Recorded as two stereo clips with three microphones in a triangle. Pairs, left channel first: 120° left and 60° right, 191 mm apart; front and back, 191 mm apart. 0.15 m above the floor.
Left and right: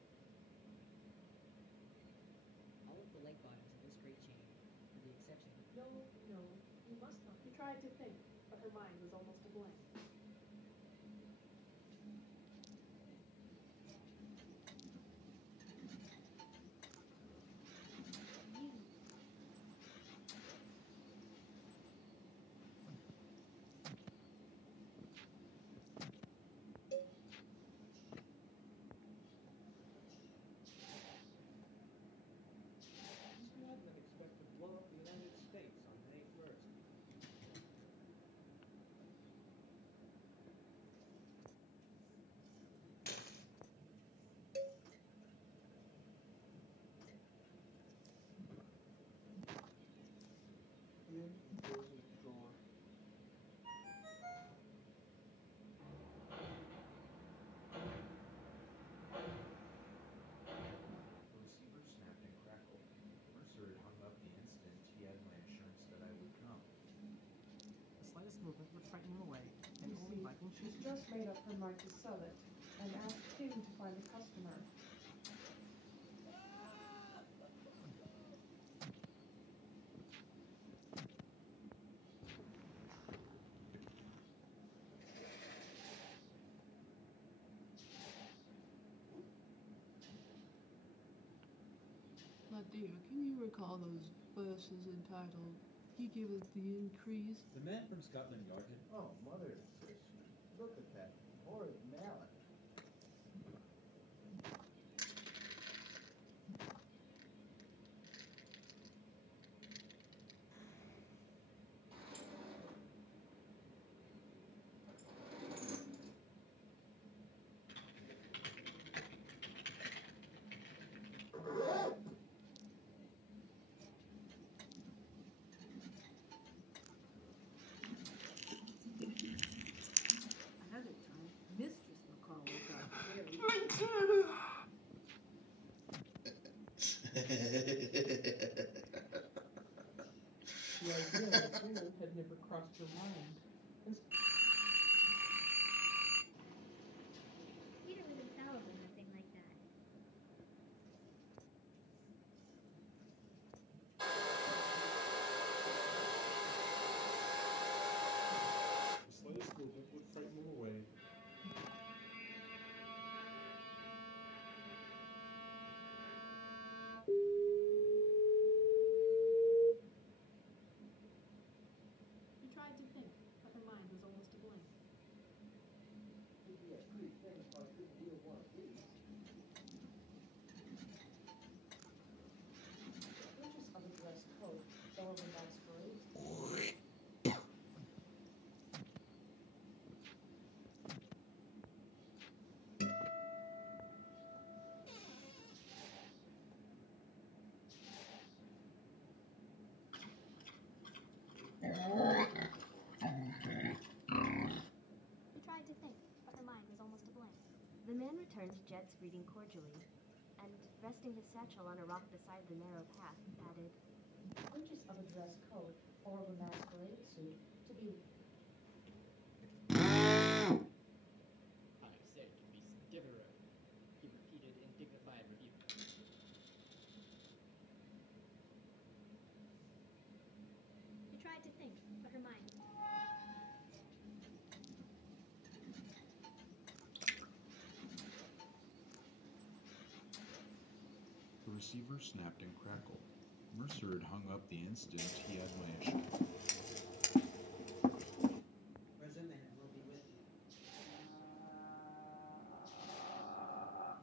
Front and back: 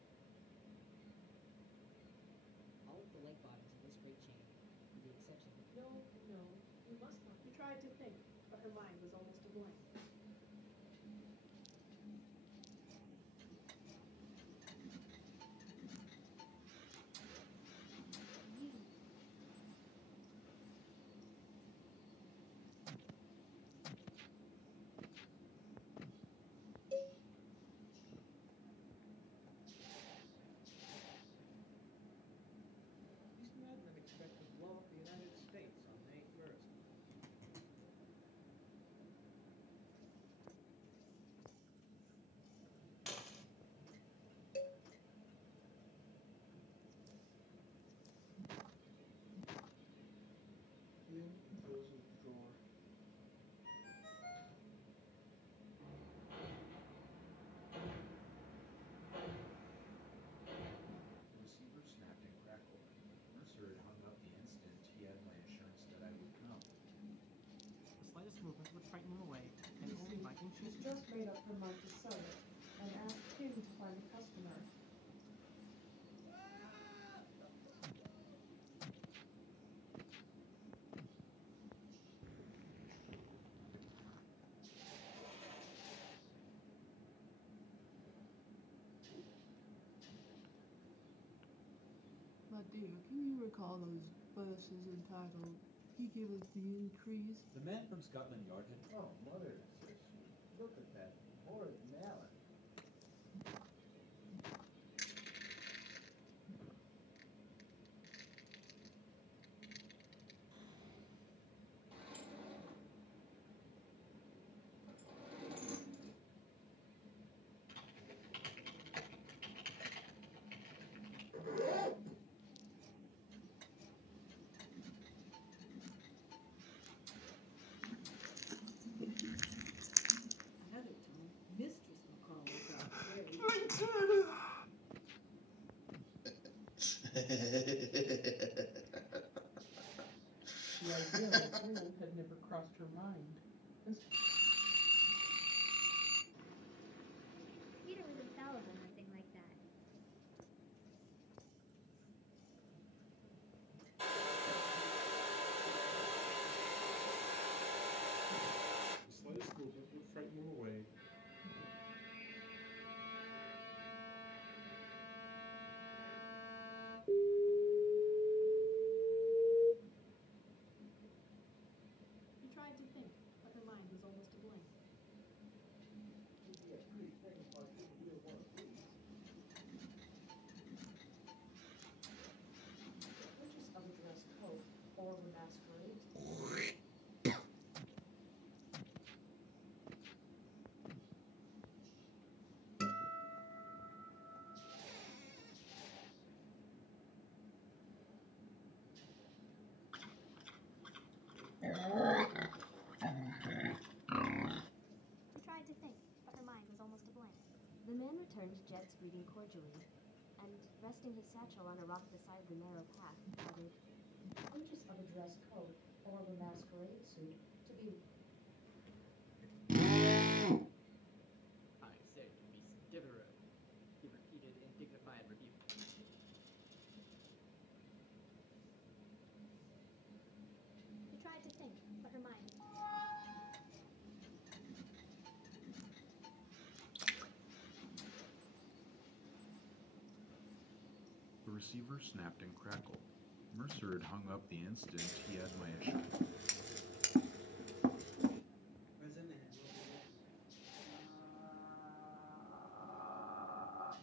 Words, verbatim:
All of the lake bottoms of this great chain, with the exception of... No, no, you must not. She tried to think, but her mind was almost a blank. Movement would frighten him away, and only Viking she's just made up her mind to sell it, and asked him to find a customer. My dear, can you recall those verses entitled, "He giveth the increase"? The man from Scotland Yard had... Oh, mother, says she, look at that horrid mallet. Another time, Mistress McCall got very... The idea of a duel had never crossed her mind. And... Peter was infallible, nothing like that. The slightest movement would frighten him away. He tried to think, but her mind was almost a blank. It'd be a pretty thing if I couldn't wheel one of these. The purchase of a dress coat or of a masquerade. He tried to think, but her mind was almost a blank. The man returned Jed's greeting cordially, and, resting his satchel on a rock beside the narrow path, added, "The purchase of a dress coat or of a masquerade suit to be..." I said Miss Devereux, he repeated in dignified rebuke. He tried to think, but her mind was... The receiver snapped and crackled. Mercer had hung up the instant he had my assurance. Resume will be with you.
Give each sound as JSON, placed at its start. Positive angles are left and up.
{"t": 2.9, "sound": "a man speaking", "azimuth_deg": 135, "distance_m": 3.0}
{"t": 5.7, "sound": "a woman speaking", "azimuth_deg": -125, "distance_m": 6.5}
{"t": 7.4, "sound": "a woman speaking", "azimuth_deg": -160, "distance_m": 6.0}
{"t": 9.9, "sound": "a snare drum", "azimuth_deg": -155, "distance_m": 7.5}
{"t": 18.4, "sound": "a woman speaking", "azimuth_deg": 130, "distance_m": 1.8}
{"t": 26.9, "sound": "a cowbell", "azimuth_deg": 120, "distance_m": 3.0}
{"t": 33.4, "sound": "a man speaking", "azimuth_deg": 170, "distance_m": 3.0}
{"t": 37.1, "sound": "a zipper", "azimuth_deg": 105, "distance_m": 1.2}
{"t": 43.1, "sound": "dishes clattering", "azimuth_deg": 90, "distance_m": 3.0}
{"t": 44.5, "sound": "a cowbell", "azimuth_deg": -35, "distance_m": 1.0}
{"t": 51.1, "sound": "a drawer", "azimuth_deg": -165, "distance_m": 2.0}
{"t": 53.6, "sound": "a ringtone", "azimuth_deg": -5, "distance_m": 1.8}
{"t": 55.8, "sound": "hammering", "azimuth_deg": -140, "distance_m": 5.5}
{"t": 61.3, "sound": "a man speaking", "azimuth_deg": -160, "distance_m": 6.5}
{"t": 68.0, "sound": "a man speaking", "azimuth_deg": -105, "distance_m": 1.1}
{"t": 69.8, "sound": "a woman speaking", "azimuth_deg": -145, "distance_m": 8.0}
{"t": 76.2, "sound": "crying", "azimuth_deg": 175, "distance_m": 1.6}
{"t": 82.2, "sound": "footsteps", "azimuth_deg": 180, "distance_m": 0.6}
{"t": 85.0, "sound": "a sliding door", "azimuth_deg": 125, "distance_m": 4.0}
{"t": 89.1, "sound": "a whoosh", "azimuth_deg": -140, "distance_m": 7.0}
{"t": 92.5, "sound": "a woman speaking", "azimuth_deg": -135, "distance_m": 1.1}
{"t": 97.5, "sound": "a man speaking", "azimuth_deg": 145, "distance_m": 4.5}
{"t": 98.9, "sound": "a man speaking", "azimuth_deg": -150, "distance_m": 6.0}
{"t": 102.8, "sound": "chopping", "azimuth_deg": 60, "distance_m": 2.0}
{"t": 105.0, "sound": "crushing", "azimuth_deg": 5, "distance_m": 2.0}
{"t": 110.5, "sound": "whispering", "azimuth_deg": 170, "distance_m": 1.4}
{"t": 111.9, "sound": "a sliding door", "azimuth_deg": -120, "distance_m": 4.0}
{"t": 117.7, "sound": "typing on a keyboard", "azimuth_deg": 140, "distance_m": 3.5}
{"t": 121.3, "sound": "a zipper", "azimuth_deg": 180, "distance_m": 1.7}
{"t": 127.8, "sound": "crushing", "azimuth_deg": -105, "distance_m": 0.6}
{"t": 130.6, "sound": "a woman speaking", "azimuth_deg": 35, "distance_m": 2.0}
{"t": 132.5, "sound": "a sneeze", "azimuth_deg": 55, "distance_m": 1.5}
{"t": 136.2, "sound": "laughter", "azimuth_deg": -80, "distance_m": 2.5}
{"t": 140.8, "sound": "a woman speaking", "azimuth_deg": 175, "distance_m": 6.5}
{"t": 144.1, "sound": "a phone ringing", "azimuth_deg": -135, "distance_m": 0.7}
{"t": 146.3, "sound": "boiling", "azimuth_deg": -175, "distance_m": 8.0}
{"t": 147.9, "sound": "a woman speaking", "azimuth_deg": 90, "distance_m": 2.0}
{"t": 154.0, "sound": "a hair dryer", "azimuth_deg": -125, "distance_m": 3.0}
{"t": 159.1, "sound": "a man speaking", "azimuth_deg": 165, "distance_m": 3.0}
{"t": 160.9, "sound": "a violin", "azimuth_deg": -155, "distance_m": 10.0}
{"t": 167.1, "sound": "an alarm", "azimuth_deg": 100, "distance_m": 1.7}
{"t": 172.4, "sound": "a woman speaking", "azimuth_deg": 60, "distance_m": 2.5}
{"t": 176.4, "sound": "a man speaking", "azimuth_deg": -140, "distance_m": 8.0}
{"t": 183.2, "sound": "a woman speaking", "azimuth_deg": -155, "distance_m": 6.0}
{"t": 186.2, "sound": "throat clearing", "azimuth_deg": 170, "distance_m": 0.7}
{"t": 192.8, "sound": "a guitar", "azimuth_deg": 90, "distance_m": 3.5}
{"t": 194.9, "sound": "a cupboard door", "azimuth_deg": 180, "distance_m": 1.7}
{"t": 199.9, "sound": "chewing", "azimuth_deg": 100, "distance_m": 1.2}
{"t": 205.3, "sound": "a woman speaking", "azimuth_deg": 140, "distance_m": 1.1}
{"t": 207.8, "sound": "a woman speaking", "azimuth_deg": 15, "distance_m": 1.1}
{"t": 214.4, "sound": "a woman speaking", "azimuth_deg": -140, "distance_m": 6.0}
{"t": 218.1, "sound": "footsteps", "azimuth_deg": 180, "distance_m": 5.0}
{"t": 219.7, "sound": "a drill", "azimuth_deg": -150, "distance_m": 0.9}
{"t": 221.8, "sound": "a man speaking", "azimuth_deg": -75, "distance_m": 2.0}
{"t": 225.6, "sound": "a dropped coin", "azimuth_deg": 105, "distance_m": 1.4}
{"t": 231.1, "sound": "a woman speaking", "azimuth_deg": 110, "distance_m": 2.5}
{"t": 232.6, "sound": "a squeak", "azimuth_deg": 70, "distance_m": 2.5}
{"t": 236.9, "sound": "a splash", "azimuth_deg": -95, "distance_m": 1.0}
{"t": 241.5, "sound": "a man speaking", "azimuth_deg": 105, "distance_m": 1.2}
{"t": 245.0, "sound": "scissors", "azimuth_deg": 170, "distance_m": 1.4}
{"t": 249.0, "sound": "a man speaking", "azimuth_deg": -165, "distance_m": 7.0}
{"t": 250.8, "sound": "frying", "azimuth_deg": 160, "distance_m": 6.0}